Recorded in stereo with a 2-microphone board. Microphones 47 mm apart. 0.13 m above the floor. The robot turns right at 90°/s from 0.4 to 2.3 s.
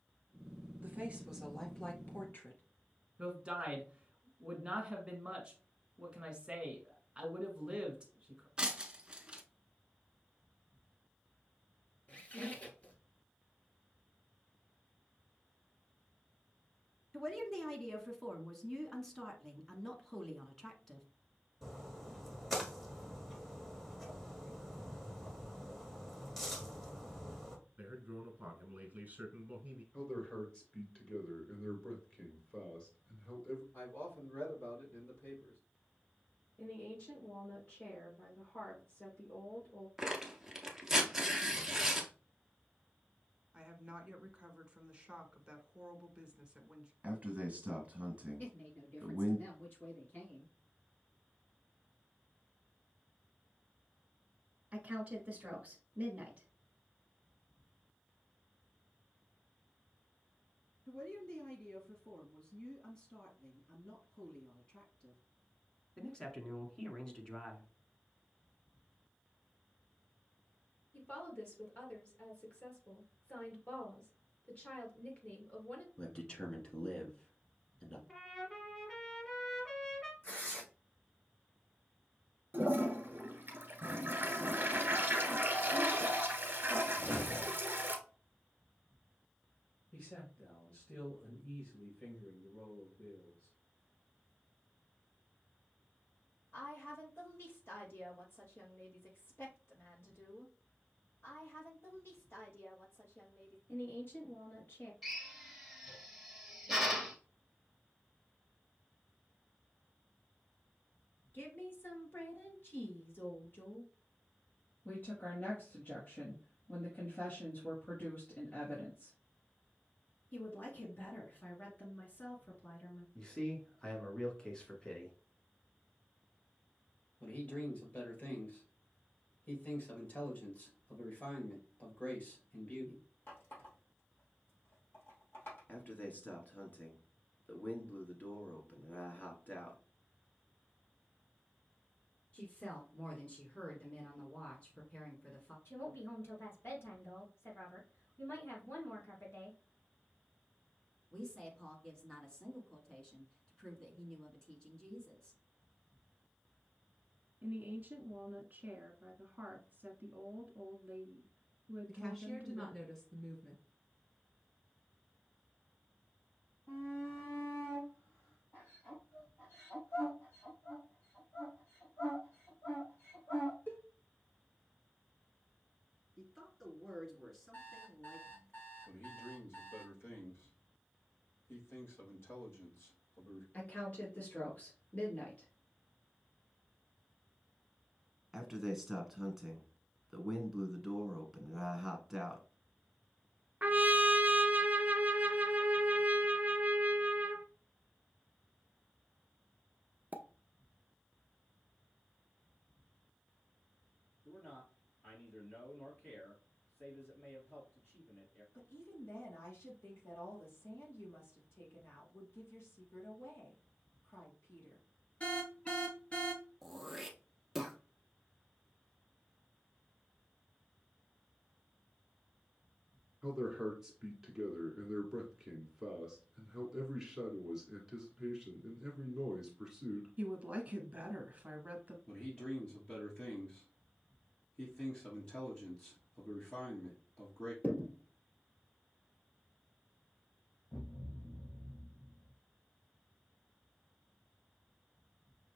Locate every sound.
0.8 s a woman speaking: 60° right, 1.8 m; by 2.6 s 75° left, 1.8 m
3.2 s a man speaking: 20° right (ahead or behind), 1.2 m
8.6 s breaking glass: 20° right (ahead or behind), 0.7 m
12.1 s a squeak: 35° left (ahead or behind), 1.4 m
17.1 s a woman speaking: 10° left (ahead or behind), 1.2 m
21.6 s a splash: 5° left (ahead or behind), 1.7 m
27.8 s a man speaking: 35° right (ahead or behind), 1.8 m
29.9 s a man speaking: 25° left (ahead or behind), 2 m
33.7 s a man speaking: 50° left (ahead or behind), 3.5 m
36.6 s a woman speaking: 50° left (ahead or behind), 3.5 m
40.0 s tearing paper: 10° right (ahead or behind), 1.0 m
43.5 s a woman speaking: 20° right (ahead or behind), 1.1 m
47.0 s a man speaking: 30° right (ahead or behind), 1.9 m
48.4 s a woman speaking: 50° left (ahead or behind), 2.5 m
54.7 s a woman speaking: 25° right (ahead or behind), 1.2 m
60.9 s a woman speaking: 25° left (ahead or behind), 2.5 m
66.0 s a man speaking: 20° left (ahead or behind), 1.0 m
70.9 s a woman speaking: 35° left (ahead or behind), 2.5 m
76.0 s a man speaking: 25° left (ahead or behind), 2.5 m
78.1 s a trumpet: 15° left (ahead or behind), 1.6 m
80.2 s tearing paper: 55° left (ahead or behind), 3.5 m
82.5 s a toilet flushing: 45° right (ahead or behind), 1.5 m
87.0 s a whoosh: 55° left (ahead or behind), 2.5 m
89.9 s a man speaking: 30° left (ahead or behind), 2.5 m
96.5 s a woman speaking: 60° left (ahead or behind), 3.5 m
101.2 s a woman speaking: 65° left (ahead or behind), 3.5 m
103.7 s a woman speaking: 55° left (ahead or behind), 2.5 m
105.0 s a drill: centre (ahead or behind), 1.5 m
111.3 s a woman speaking: 55° left (ahead or behind), 2 m
114.8 s a woman speaking: 40° left (ahead or behind), 2.5 m
120.3 s a woman speaking: 40° left (ahead or behind), 1.8 m
123.2 s a man speaking: 20° left (ahead or behind), 1.2 m
127.2 s a man speaking: 35° left (ahead or behind), 3 m
133.3 s a running tap: 55° left (ahead or behind), 3 m
135.7 s a man speaking: 40° left (ahead or behind), 1.6 m
142.3 s a woman speaking: 30° left (ahead or behind), 1.5 m
145.7 s a woman speaking: 65° left (ahead or behind), 3 m
151.1 s a woman speaking: 20° left (ahead or behind), 1.6 m
157.4 s a woman speaking: 35° right (ahead or behind), 1.3 m
161.9 s a woman speaking: 5° left (ahead or behind), 1.8 m
166.7 s a shout: 70° left (ahead or behind), 3.5 m
173.7 s a cowbell: 45° left (ahead or behind), 1.2 m
176.2 s a man speaking: 5° left (ahead or behind), 2 m
177.5 s an alarm clock: 40° left (ahead or behind), 3.5 m
178.8 s a man speaking: 65° left (ahead or behind), 3.5 m
183.5 s a woman speaking: 35° left (ahead or behind), 2.5 m
188.3 s a man speaking: centre (ahead or behind), 1.5 m
193.6 s a trumpet: 35° right (ahead or behind), 0.6 m
200.1 s a pop: 35° right (ahead or behind), 0.6 m
204.2 s a man speaking: 45° left (ahead or behind), 3.5 m
208.5 s a woman speaking: 65° left (ahead or behind), 3 m
215.2 s an alarm: 35° left (ahead or behind), 1.6 m
216.6 s throat clearing: 5° right (ahead or behind), 0.9 m
223.2 s a man speaking: 5° right (ahead or behind), 1.5 m
230.2 s a woman speaking: 30° right (ahead or behind), 1.2 m
232.1 s a man speaking: 30° left (ahead or behind), 1.9 m
237.6 s a thud: 45° left (ahead or behind), 1.7 m
240.7 s a thud: 85° left, 3 m